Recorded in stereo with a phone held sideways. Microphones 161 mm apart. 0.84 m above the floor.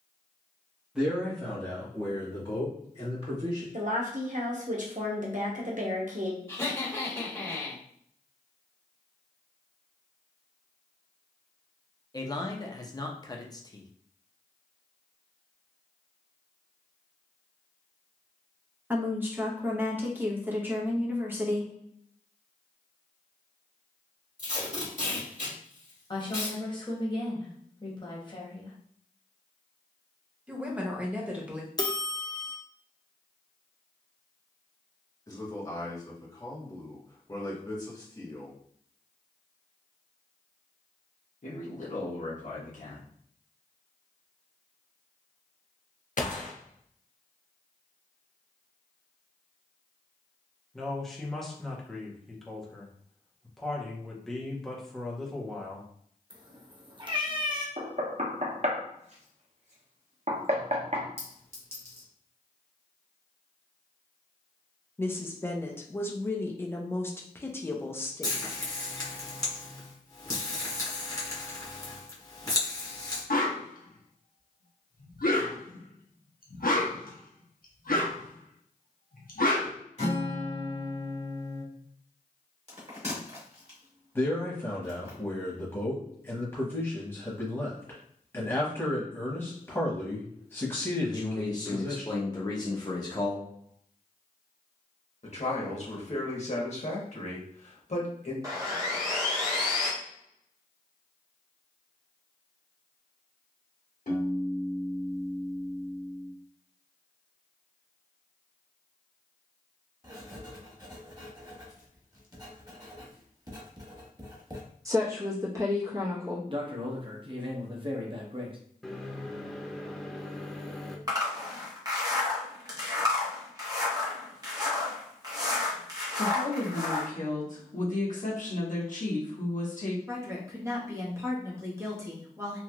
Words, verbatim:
There I found out where the boat and the provision. The lofty house which formed the back of the barricade. A lie that has not cut its teeth. A moonstruck romantic youth at a German university. I shall never swim again, replied Faria. You women are inevitably... His little eyes of the calm blue were like bits of steel. Very little, replied the cat. No, she must not grieve, he told her. The parting would be but for a little while. Missus Bennet was really in a most pitiable state. There I found out where the boat and the provisions had been left, and after an earnest parley, succeeded in gaining possession. Explain the reason for his call. The trials were fairly satisfactory, but in... Such was the petty chronicle. Doctor Oliver gave in with a very bad grade. The whole of them were killed, with the exception of their chief, who was taken. Frederick could not be unpardonably guilty, while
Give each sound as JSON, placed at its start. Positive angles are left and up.
{"t": 0.9, "sound": "a man speaking", "side_deg": -5, "distance_m": 1.0}
{"t": 3.7, "sound": "a woman speaking", "side_deg": -55, "distance_m": 0.9}
{"t": 6.5, "sound": "laughter", "side_deg": 25, "distance_m": 1.7}
{"t": 12.1, "sound": "a man speaking", "side_deg": 25, "distance_m": 0.5}
{"t": 18.9, "sound": "a woman speaking", "side_deg": -10, "distance_m": 0.8}
{"t": 24.4, "sound": "tape being pulled", "side_deg": 55, "distance_m": 1.8}
{"t": 26.1, "sound": "a woman speaking", "side_deg": 30, "distance_m": 0.9}
{"t": 30.5, "sound": "a woman speaking", "side_deg": -10, "distance_m": 0.8}
{"t": 31.8, "sound": "a bell", "side_deg": 30, "distance_m": 0.5}
{"t": 35.3, "sound": "a man speaking", "side_deg": 25, "distance_m": 1.3}
{"t": 41.4, "sound": "a man speaking", "side_deg": 60, "distance_m": 1.1}
{"t": 46.2, "sound": "a gunshot", "side_deg": 60, "distance_m": 0.7}
{"t": 50.7, "sound": "a man speaking", "side_deg": 0, "distance_m": 0.9}
{"t": 56.3, "sound": "a cat meowing", "side_deg": -35, "distance_m": 0.5}
{"t": 57.8, "sound": "knocking", "side_deg": -50, "distance_m": 0.7}
{"t": 61.2, "sound": "a clink", "side_deg": 15, "distance_m": 1.0}
{"t": 65.0, "sound": "a woman speaking", "side_deg": 15, "distance_m": 0.6}
{"t": 68.2, "sound": "frying", "side_deg": 25, "distance_m": 1.1}
{"t": 73.3, "sound": "a whoosh", "side_deg": 75, "distance_m": 0.7}
{"t": 80.0, "sound": "a guitar", "side_deg": 45, "distance_m": 1.9}
{"t": 82.7, "sound": "a bell", "side_deg": -45, "distance_m": 1.3}
{"t": 84.2, "sound": "a man speaking", "side_deg": 20, "distance_m": 1.0}
{"t": 91.0, "sound": "a man speaking", "side_deg": 25, "distance_m": 0.7}
{"t": 95.2, "sound": "a man speaking", "side_deg": 50, "distance_m": 1.1}
{"t": 98.4, "sound": "sawing", "side_deg": -20, "distance_m": 0.9}
{"t": 104.1, "sound": "a piano", "side_deg": 75, "distance_m": 1.5}
{"t": 110.0, "sound": "writing", "side_deg": -25, "distance_m": 0.8}
{"t": 114.8, "sound": "a woman speaking", "side_deg": -20, "distance_m": 0.9}
{"t": 116.5, "sound": "a man speaking", "side_deg": -35, "distance_m": 0.7}
{"t": 118.8, "sound": "a microwave", "side_deg": 0, "distance_m": 0.5}
{"t": 121.1, "sound": "a zipper", "side_deg": -25, "distance_m": 1.0}
{"t": 126.2, "sound": "a woman speaking", "side_deg": 60, "distance_m": 1.0}
{"t": 130.1, "sound": "a woman speaking", "side_deg": -20, "distance_m": 1.0}